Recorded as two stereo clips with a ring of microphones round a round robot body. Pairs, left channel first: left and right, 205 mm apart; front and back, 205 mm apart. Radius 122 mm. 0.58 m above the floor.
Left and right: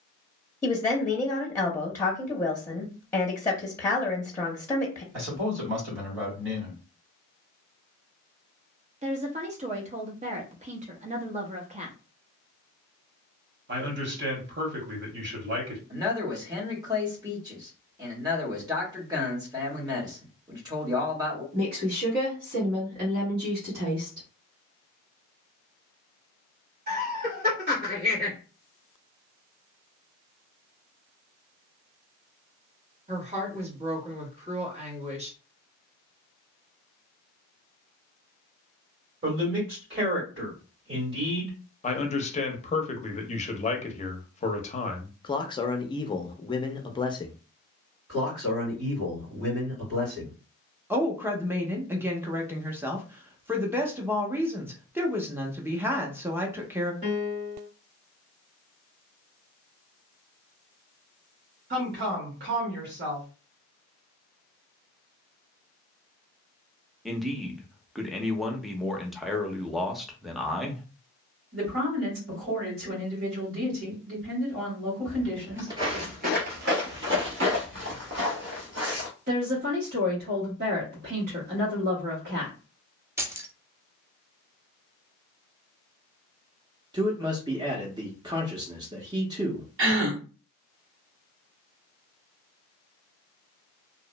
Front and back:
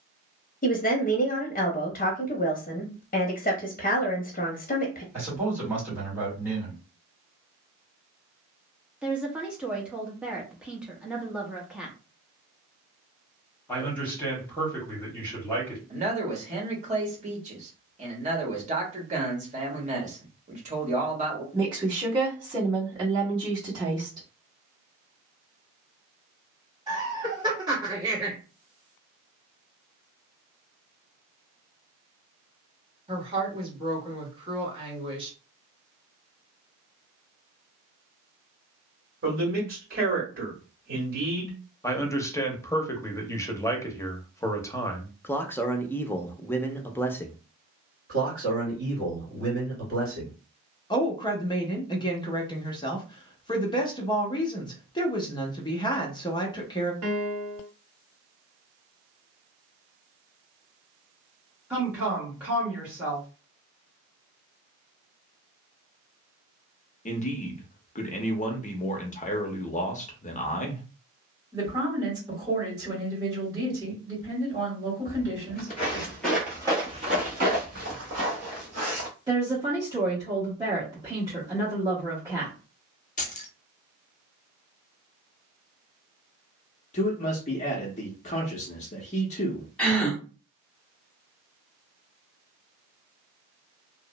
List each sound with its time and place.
0.6 s a woman speaking: 20° left, 0.8 m
5.1 s a man speaking: 100° right, 1.9 m
9.0 s a woman speaking: 100° right, 0.7 m
13.7 s a man speaking: 80° right, 1.3 m
15.9 s a man speaking: 150° right, 1.2 m
21.5 s a woman speaking: 115° right, 1.5 m
26.9 s laughter: 115° right, 1.6 m
33.1 s a woman speaking: 130° right, 1.3 m
39.2 s a man speaking: 135° right, 1.7 m
41.8 s a man speaking: 65° left, 0.7 m
45.2 s a man speaking: 65° left, 0.6 m
48.1 s a man speaking: 145° right, 2 m
50.9 s a woman speaking: 25° right, 0.8 m
57.0 s a piano: 155° right, 0.6 m
61.7 s a woman speaking: 100° right, 1.3 m
67.0 s a man speaking: straight ahead, 0.7 m
71.5 s a woman speaking: 100° right, 1.7 m
75.1 s footsteps: straight ahead, 0.8 m; by 79.1 s 135° right, 1.9 m
79.3 s a woman speaking: 115° right, 1.2 m
83.2 s keys jangling: 20° right, 0.6 m
86.9 s a man speaking: 30° right, 0.7 m
89.8 s a gasp: 85° right, 1.0 m